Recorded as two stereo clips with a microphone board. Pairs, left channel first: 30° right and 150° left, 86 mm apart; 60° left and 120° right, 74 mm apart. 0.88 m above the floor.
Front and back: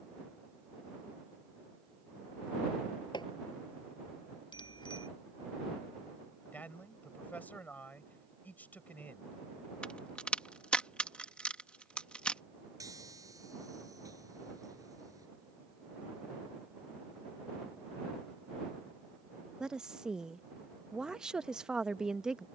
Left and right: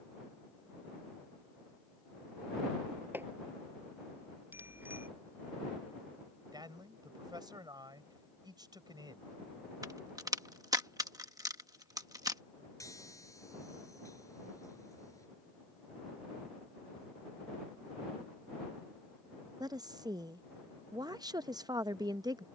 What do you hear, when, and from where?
3.1 s hammering: 55° right
4.5 s a bicycle bell: 60° right
6.5 s a man speaking: 100° right
9.8 s a crack: 105° right
12.8 s a chime: 105° left
19.6 s a woman speaking: 130° right